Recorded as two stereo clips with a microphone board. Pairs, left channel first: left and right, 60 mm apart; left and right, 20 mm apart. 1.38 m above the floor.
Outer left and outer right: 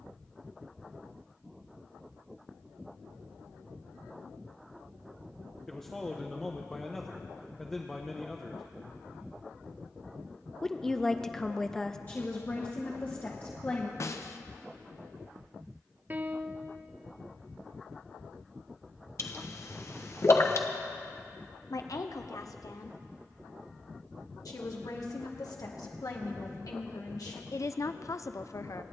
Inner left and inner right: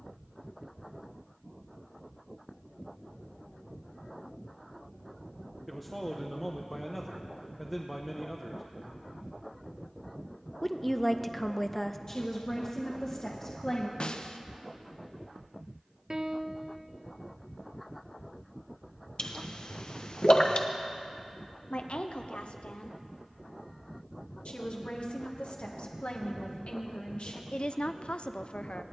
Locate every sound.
5.7 s a man speaking: 10° left (ahead or behind), 0.8 m
10.6 s a woman speaking: 5° left (ahead or behind), 0.6 m
12.1 s a woman speaking: 35° left (ahead or behind), 1.0 m
14.0 s a snare drum: 50° left (ahead or behind), 0.6 m
16.1 s a piano: 30° right (ahead or behind), 0.6 m
19.2 s a pop: 50° left (ahead or behind), 0.8 m
21.7 s a woman speaking: 70° left (ahead or behind), 0.9 m
24.4 s a woman speaking: 80° left, 1.4 m
27.5 s a woman speaking: 60° left (ahead or behind), 0.5 m